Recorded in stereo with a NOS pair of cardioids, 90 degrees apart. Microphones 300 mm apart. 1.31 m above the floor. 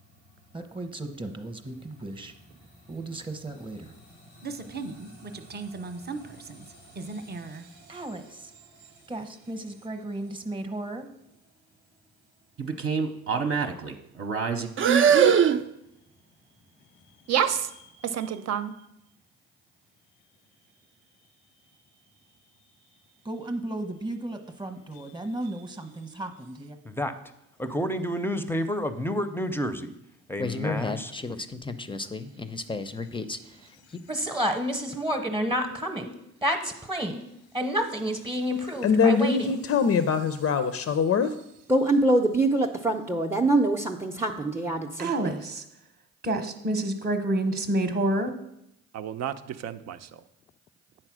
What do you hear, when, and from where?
0.5 s a man speaking: 15° right, 1.0 m
4.4 s a woman speaking: 30° right, 0.9 m
7.9 s a woman speaking: 15° right, 0.9 m
12.6 s a man speaking: 50° right, 0.9 m
14.8 s breathing: 40° right, 0.5 m
17.3 s a woman speaking: 55° right, 0.8 m
23.2 s a woman speaking: 15° right, 1.0 m
26.9 s a man speaking: 10° left, 0.6 m
30.4 s a man speaking: 15° left, 0.5 m
34.1 s a woman speaking: 15° right, 0.9 m
38.8 s a woman speaking: 50° left, 0.5 m
41.7 s a woman speaking: 10° right, 0.6 m
45.0 s a woman speaking: 25° right, 0.9 m
48.9 s a man speaking: 65° right, 0.6 m